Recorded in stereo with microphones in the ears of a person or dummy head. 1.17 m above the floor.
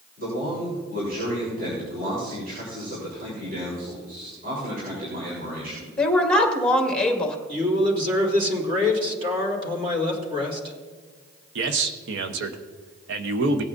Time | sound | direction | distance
0.2 | a man speaking | 50° right (ahead or behind) | 3.5 m
6.0 | a woman speaking | 5° left (ahead or behind) | 1.8 m
7.5 | a man speaking | 30° right (ahead or behind) | 3 m
11.6 | a man speaking | 60° right (ahead or behind) | 0.9 m